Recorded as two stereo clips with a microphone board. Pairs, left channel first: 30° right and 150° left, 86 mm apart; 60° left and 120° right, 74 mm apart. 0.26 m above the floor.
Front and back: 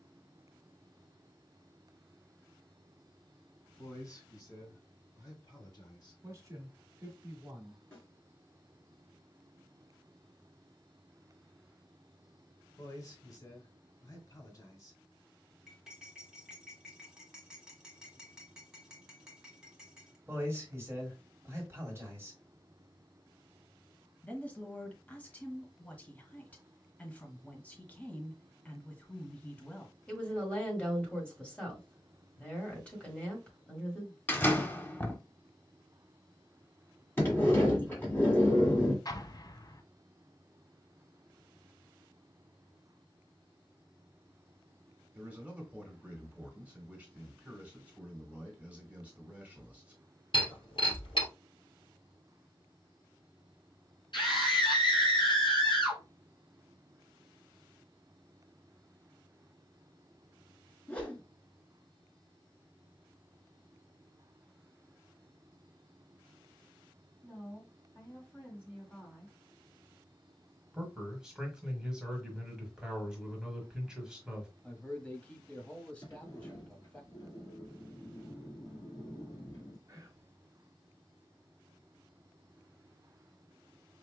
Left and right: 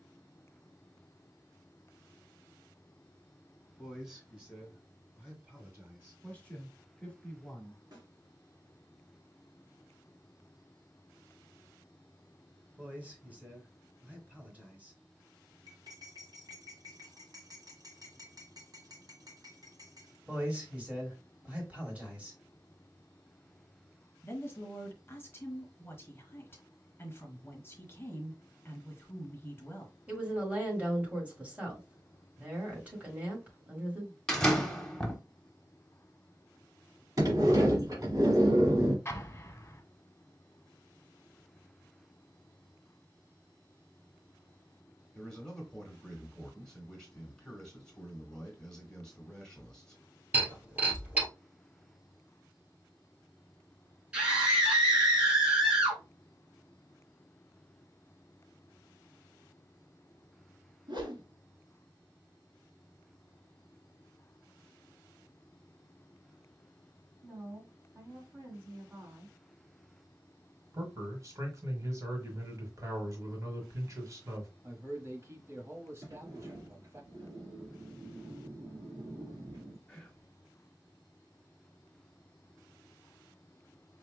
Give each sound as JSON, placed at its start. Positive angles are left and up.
{"t": 3.8, "sound": "a man speaking", "azimuth_deg": -35, "distance_m": 1.8}
{"t": 6.2, "sound": "a man speaking", "azimuth_deg": 120, "distance_m": 1.1}
{"t": 7.9, "sound": "a snare drum", "azimuth_deg": -85, "distance_m": 2.0}
{"t": 12.8, "sound": "a man speaking", "azimuth_deg": -60, "distance_m": 1.6}
{"t": 15.7, "sound": "cutlery clinking", "azimuth_deg": -130, "distance_m": 1.1}
{"t": 20.3, "sound": "a man speaking", "azimuth_deg": 180, "distance_m": 1.7}
{"t": 24.2, "sound": "a woman speaking", "azimuth_deg": 30, "distance_m": 1.1}
{"t": 30.1, "sound": "a woman speaking", "azimuth_deg": -85, "distance_m": 1.5}
{"t": 34.3, "sound": "a door slam", "azimuth_deg": -5, "distance_m": 0.8}
{"t": 37.2, "sound": "a sliding door", "azimuth_deg": -90, "distance_m": 1.3}
{"t": 39.0, "sound": "an explosion", "azimuth_deg": 5, "distance_m": 0.7}
{"t": 45.1, "sound": "a man speaking", "azimuth_deg": 120, "distance_m": 1.5}
{"t": 50.3, "sound": "breaking glass", "azimuth_deg": -55, "distance_m": 3.5}
{"t": 54.1, "sound": "a scream", "azimuth_deg": -55, "distance_m": 3.0}
{"t": 60.9, "sound": "a whoosh", "azimuth_deg": -105, "distance_m": 0.9}
{"t": 67.2, "sound": "a woman speaking", "azimuth_deg": -75, "distance_m": 1.7}
{"t": 70.7, "sound": "a man speaking", "azimuth_deg": -130, "distance_m": 1.3}
{"t": 74.6, "sound": "a man speaking", "azimuth_deg": -95, "distance_m": 1.1}
{"t": 76.0, "sound": "a sliding door", "azimuth_deg": -75, "distance_m": 1.4}
{"t": 79.9, "sound": "whispering", "azimuth_deg": 130, "distance_m": 1.6}